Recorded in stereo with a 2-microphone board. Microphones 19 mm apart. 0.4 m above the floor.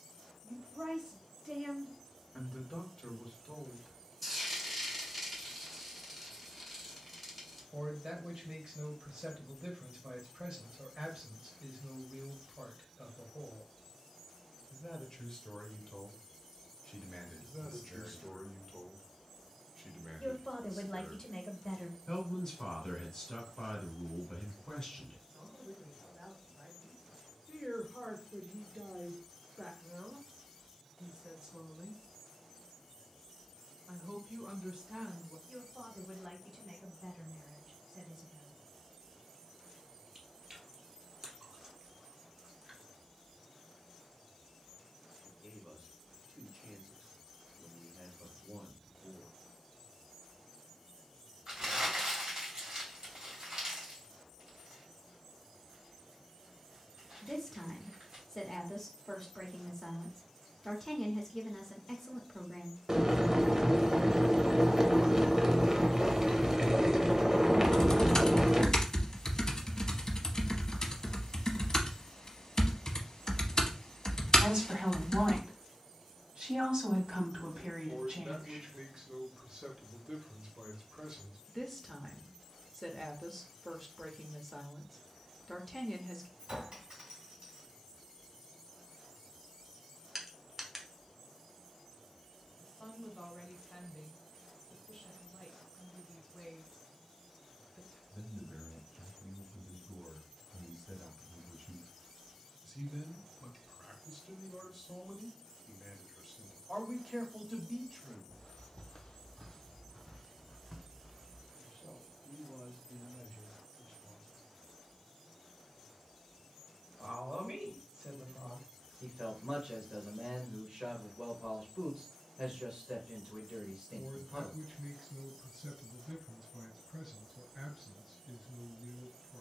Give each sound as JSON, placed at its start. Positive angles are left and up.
{"t": 0.4, "sound": "a woman speaking", "side_deg": -35, "distance_m": 1.9}
{"t": 2.3, "sound": "a man speaking", "side_deg": 20, "distance_m": 1.2}
{"t": 4.2, "sound": "frying", "side_deg": -5, "distance_m": 2.5}
{"t": 7.7, "sound": "a man speaking", "side_deg": -50, "distance_m": 1.9}
{"t": 14.7, "sound": "a man speaking", "side_deg": 35, "distance_m": 1.2}
{"t": 17.4, "sound": "a man speaking", "side_deg": 5, "distance_m": 1.0}
{"t": 20.2, "sound": "a woman speaking", "side_deg": 45, "distance_m": 1.2}
{"t": 22.1, "sound": "a man speaking", "side_deg": 35, "distance_m": 1.7}
{"t": 25.3, "sound": "a man speaking", "side_deg": -45, "distance_m": 2.0}
{"t": 27.5, "sound": "a woman speaking", "side_deg": -5, "distance_m": 0.9}
{"t": 29.8, "sound": "a woman speaking", "side_deg": -45, "distance_m": 1.1}
{"t": 35.5, "sound": "a woman speaking", "side_deg": -30, "distance_m": 1.9}
{"t": 40.1, "sound": "chewing", "side_deg": -25, "distance_m": 1.6}
{"t": 45.2, "sound": "a man speaking", "side_deg": -30, "distance_m": 2.0}
{"t": 51.5, "sound": "crumpling", "side_deg": -45, "distance_m": 2.0}
{"t": 57.2, "sound": "a woman speaking", "side_deg": 10, "distance_m": 1.1}
{"t": 62.9, "sound": "boiling", "side_deg": -25, "distance_m": 0.7}
{"t": 67.6, "sound": "typing on a keyboard", "side_deg": 40, "distance_m": 0.8}
{"t": 74.4, "sound": "a woman speaking", "side_deg": -55, "distance_m": 2.0}
{"t": 77.9, "sound": "a man speaking", "side_deg": -45, "distance_m": 1.5}
{"t": 81.5, "sound": "a woman speaking", "side_deg": 10, "distance_m": 0.9}
{"t": 86.4, "sound": "a clink", "side_deg": -60, "distance_m": 2.5}
{"t": 90.2, "sound": "crushing", "side_deg": -15, "distance_m": 0.8}
{"t": 92.6, "sound": "a woman speaking", "side_deg": 35, "distance_m": 1.9}
{"t": 98.1, "sound": "a man speaking", "side_deg": -10, "distance_m": 2.0}
{"t": 102.6, "sound": "a man speaking", "side_deg": 0, "distance_m": 1.3}
{"t": 106.7, "sound": "a man speaking", "side_deg": -5, "distance_m": 1.3}
{"t": 108.3, "sound": "footsteps", "side_deg": 65, "distance_m": 0.9}
{"t": 111.6, "sound": "a man speaking", "side_deg": 25, "distance_m": 1.0}
{"t": 117.0, "sound": "a woman speaking", "side_deg": -45, "distance_m": 1.7}
{"t": 119.0, "sound": "a man speaking", "side_deg": -45, "distance_m": 1.3}
{"t": 124.0, "sound": "a man speaking", "side_deg": 0, "distance_m": 2.5}